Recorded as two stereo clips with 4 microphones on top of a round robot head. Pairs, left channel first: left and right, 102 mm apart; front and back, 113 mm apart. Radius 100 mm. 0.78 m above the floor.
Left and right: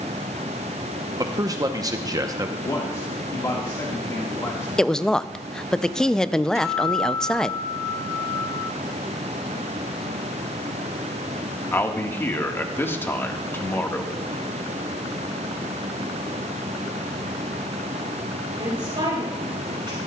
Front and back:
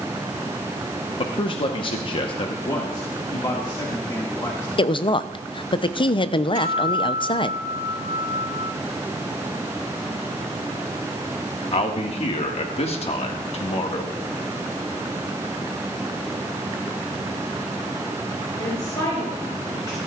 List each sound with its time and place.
1.2 s a man speaking: 35° right, 0.9 m
2.6 s a man speaking: 45° left, 1.6 m
4.8 s a woman speaking: 10° left, 0.5 m
6.5 s a guitar: 125° right, 3 m
11.7 s a man speaking: 20° left, 1.6 m
18.5 s a woman speaking: 60° right, 2 m